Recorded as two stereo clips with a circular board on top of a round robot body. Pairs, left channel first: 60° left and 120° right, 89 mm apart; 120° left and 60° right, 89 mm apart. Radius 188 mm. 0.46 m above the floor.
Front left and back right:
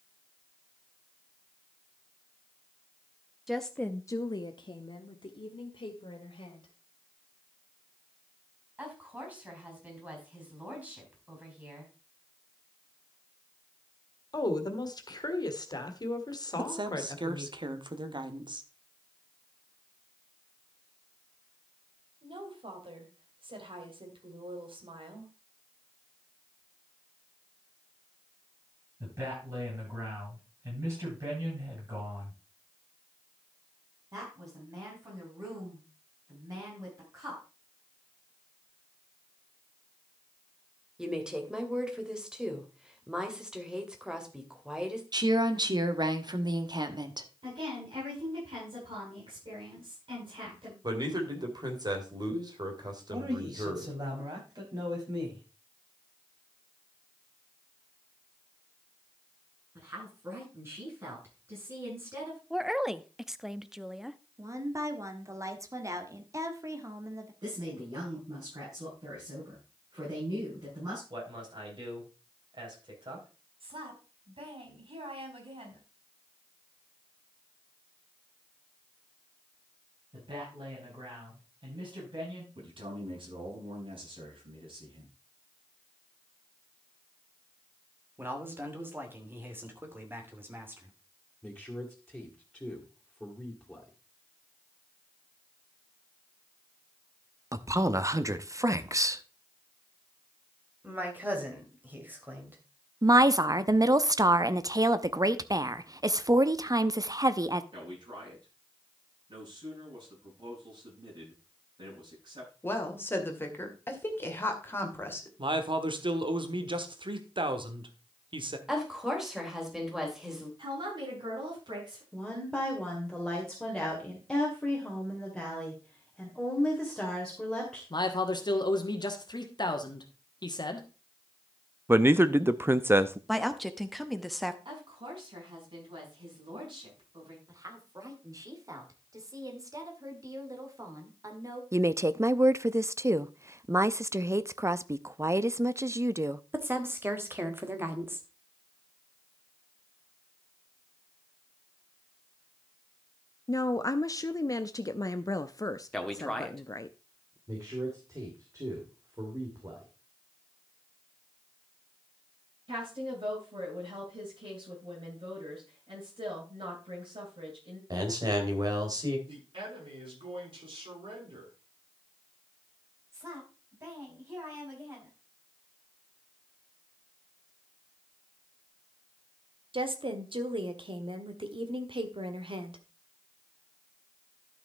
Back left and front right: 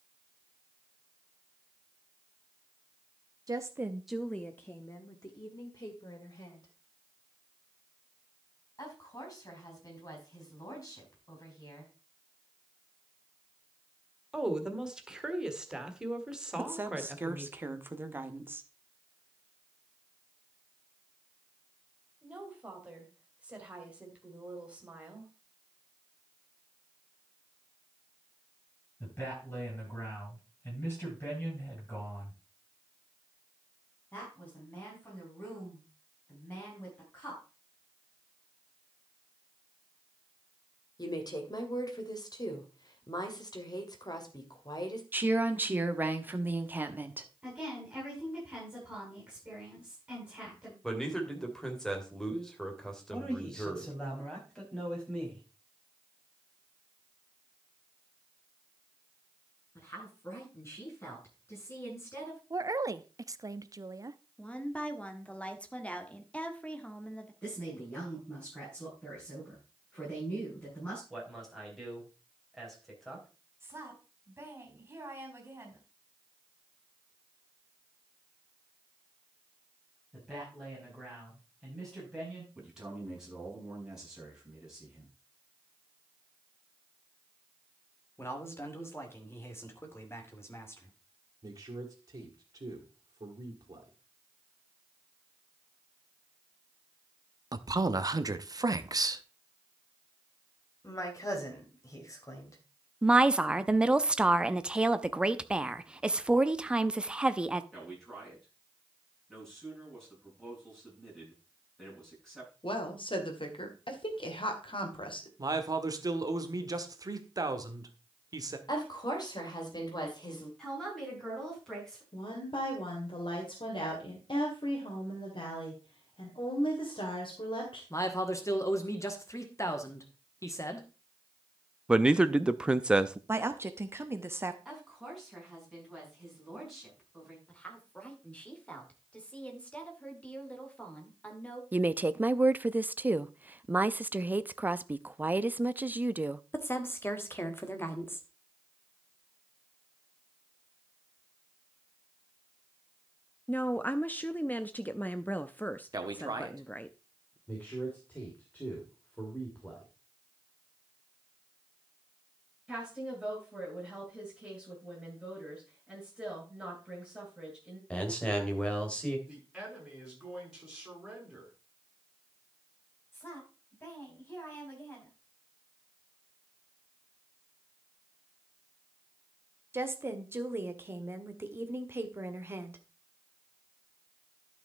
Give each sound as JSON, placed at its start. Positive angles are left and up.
{"t": 3.5, "sound": "a woman speaking", "azimuth_deg": -35, "distance_m": 1.0}
{"t": 8.8, "sound": "a woman speaking", "azimuth_deg": 170, "distance_m": 5.5}
{"t": 14.3, "sound": "a woman speaking", "azimuth_deg": 20, "distance_m": 1.8}
{"t": 16.6, "sound": "a woman speaking", "azimuth_deg": -125, "distance_m": 1.5}
{"t": 22.2, "sound": "a woman speaking", "azimuth_deg": -135, "distance_m": 3.0}
{"t": 29.0, "sound": "a man speaking", "azimuth_deg": -175, "distance_m": 9.5}
{"t": 34.1, "sound": "a woman speaking", "azimuth_deg": -170, "distance_m": 4.5}
{"t": 41.0, "sound": "a woman speaking", "azimuth_deg": 160, "distance_m": 2.5}
{"t": 45.1, "sound": "a woman speaking", "azimuth_deg": -125, "distance_m": 1.8}
{"t": 47.4, "sound": "a woman speaking", "azimuth_deg": -140, "distance_m": 6.5}
{"t": 50.8, "sound": "a man speaking", "azimuth_deg": -155, "distance_m": 3.0}
{"t": 53.1, "sound": "a man speaking", "azimuth_deg": -160, "distance_m": 5.5}
{"t": 59.8, "sound": "a woman speaking", "azimuth_deg": 180, "distance_m": 8.5}
{"t": 62.5, "sound": "a woman speaking", "azimuth_deg": -35, "distance_m": 0.9}
{"t": 64.4, "sound": "a woman speaking", "azimuth_deg": -165, "distance_m": 1.8}
{"t": 67.4, "sound": "a woman speaking", "azimuth_deg": -165, "distance_m": 7.5}
{"t": 71.1, "sound": "a man speaking", "azimuth_deg": -155, "distance_m": 5.5}
{"t": 73.6, "sound": "a woman speaking", "azimuth_deg": -125, "distance_m": 4.5}
{"t": 80.1, "sound": "a man speaking", "azimuth_deg": -155, "distance_m": 5.5}
{"t": 82.5, "sound": "a man speaking", "azimuth_deg": -145, "distance_m": 5.5}
{"t": 88.2, "sound": "a man speaking", "azimuth_deg": 175, "distance_m": 2.5}
{"t": 91.4, "sound": "a man speaking", "azimuth_deg": -25, "distance_m": 2.5}
{"t": 97.5, "sound": "a man speaking", "azimuth_deg": -80, "distance_m": 1.2}
{"t": 100.8, "sound": "a man speaking", "azimuth_deg": 170, "distance_m": 3.0}
{"t": 103.0, "sound": "a woman speaking", "azimuth_deg": -135, "distance_m": 1.0}
{"t": 107.7, "sound": "a man speaking", "azimuth_deg": -155, "distance_m": 8.5}
{"t": 112.6, "sound": "a woman speaking", "azimuth_deg": 125, "distance_m": 2.5}
{"t": 115.4, "sound": "a man speaking", "azimuth_deg": -105, "distance_m": 1.6}
{"t": 118.7, "sound": "a woman speaking", "azimuth_deg": 155, "distance_m": 3.5}
{"t": 120.6, "sound": "a woman speaking", "azimuth_deg": -155, "distance_m": 5.0}
{"t": 122.1, "sound": "a woman speaking", "azimuth_deg": 140, "distance_m": 2.5}
{"t": 127.9, "sound": "a man speaking", "azimuth_deg": 75, "distance_m": 1.8}
{"t": 131.9, "sound": "a man speaking", "azimuth_deg": -125, "distance_m": 0.8}
{"t": 133.3, "sound": "a woman speaking", "azimuth_deg": -30, "distance_m": 1.3}
{"t": 134.7, "sound": "a woman speaking", "azimuth_deg": -150, "distance_m": 7.0}
{"t": 137.5, "sound": "a woman speaking", "azimuth_deg": -165, "distance_m": 2.5}
{"t": 141.7, "sound": "a woman speaking", "azimuth_deg": -110, "distance_m": 0.7}
{"t": 146.5, "sound": "a woman speaking", "azimuth_deg": 180, "distance_m": 2.0}
{"t": 153.5, "sound": "a woman speaking", "azimuth_deg": 60, "distance_m": 0.7}
{"t": 155.9, "sound": "a man speaking", "azimuth_deg": -25, "distance_m": 1.4}
{"t": 157.5, "sound": "a man speaking", "azimuth_deg": -170, "distance_m": 3.0}
{"t": 162.7, "sound": "a woman speaking", "azimuth_deg": -145, "distance_m": 9.0}
{"t": 167.9, "sound": "a man speaking", "azimuth_deg": -165, "distance_m": 3.0}
{"t": 169.3, "sound": "a man speaking", "azimuth_deg": -145, "distance_m": 7.0}
{"t": 173.1, "sound": "a woman speaking", "azimuth_deg": -175, "distance_m": 5.5}
{"t": 179.7, "sound": "a woman speaking", "azimuth_deg": -125, "distance_m": 1.7}